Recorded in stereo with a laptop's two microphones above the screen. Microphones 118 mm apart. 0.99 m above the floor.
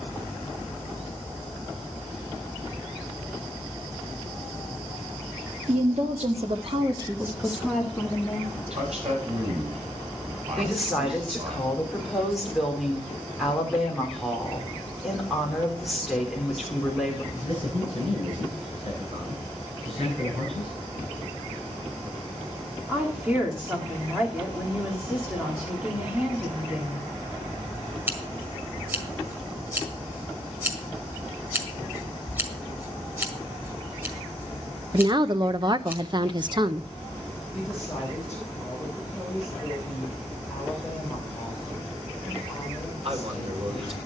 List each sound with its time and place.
5.7 s a woman speaking: 75° right (ahead or behind), 1.7 m; by 8.4 s 20° left (ahead or behind), 1.9 m
8.5 s a man speaking: 60° right (ahead or behind), 8 m
10.6 s a woman speaking: 5° right (ahead or behind), 3.5 m
17.3 s a man speaking: 45° right (ahead or behind), 7.5 m
22.9 s a woman speaking: 15° right (ahead or behind), 3 m
28.1 s scissors: 20° right (ahead or behind), 1.7 m
34.9 s a woman speaking: 40° right (ahead or behind), 0.6 m
37.5 s a woman speaking: 5° right (ahead or behind), 3.5 m
43.0 s a man speaking: 55° right (ahead or behind), 4 m